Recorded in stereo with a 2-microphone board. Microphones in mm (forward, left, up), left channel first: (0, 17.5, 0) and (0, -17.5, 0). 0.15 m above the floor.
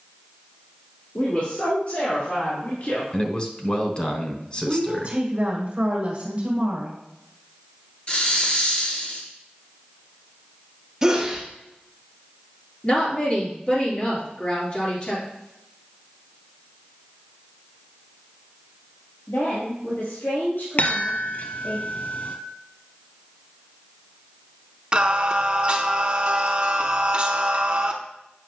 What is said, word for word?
We were so terrified, we kept And it was well done, We will sister. take them for our lesson tomorrow. Not many, but enough, growled Johnny Chuck. Then, with a strange cry, they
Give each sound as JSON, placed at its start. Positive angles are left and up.
{"t": 1.1, "sound": "a woman speaking", "side_deg": 40, "distance_m": 3.5}
{"t": 3.1, "sound": "a man speaking", "side_deg": 25, "distance_m": 1.1}
{"t": 4.7, "sound": "a woman speaking", "side_deg": -35, "distance_m": 1.7}
{"t": 8.1, "sound": "a hiss", "side_deg": 30, "distance_m": 2.0}
{"t": 11.0, "sound": "a sneeze", "side_deg": -15, "distance_m": 3.0}
{"t": 12.8, "sound": "a woman speaking", "side_deg": 30, "distance_m": 3.0}
{"t": 19.3, "sound": "a woman speaking", "side_deg": 70, "distance_m": 3.0}
{"t": 20.8, "sound": "a chime", "side_deg": 55, "distance_m": 1.0}
{"t": 24.9, "sound": "singing", "side_deg": -30, "distance_m": 0.7}